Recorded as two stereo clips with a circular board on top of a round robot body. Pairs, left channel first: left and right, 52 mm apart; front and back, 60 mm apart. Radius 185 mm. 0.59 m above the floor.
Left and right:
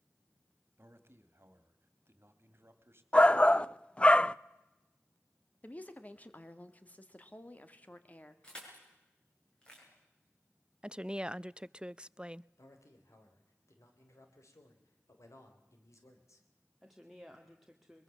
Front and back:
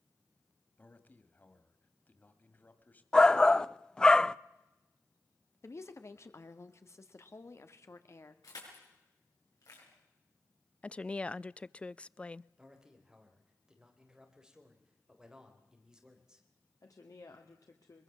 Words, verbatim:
Dorothea, however, did not interrupt her story. The music of ancient Ireland consisted wholly of short air. Antonia undertook to explain. Dorothea, however, did not interrupt her story, but went on in these words. Antonia undertook to explain.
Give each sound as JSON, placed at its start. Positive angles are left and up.
{"t": 0.8, "sound": "a man speaking", "azimuth_deg": -60, "distance_m": 2.5}
{"t": 3.1, "sound": "a shout", "azimuth_deg": 60, "distance_m": 0.7}
{"t": 5.6, "sound": "a woman speaking", "azimuth_deg": 35, "distance_m": 1.8}
{"t": 8.4, "sound": "crushing", "azimuth_deg": 20, "distance_m": 6.0}
{"t": 10.8, "sound": "a woman speaking", "azimuth_deg": -45, "distance_m": 0.6}
{"t": 12.6, "sound": "a man speaking", "azimuth_deg": 100, "distance_m": 3.5}
{"t": 16.8, "sound": "a woman speaking", "azimuth_deg": -5, "distance_m": 1.7}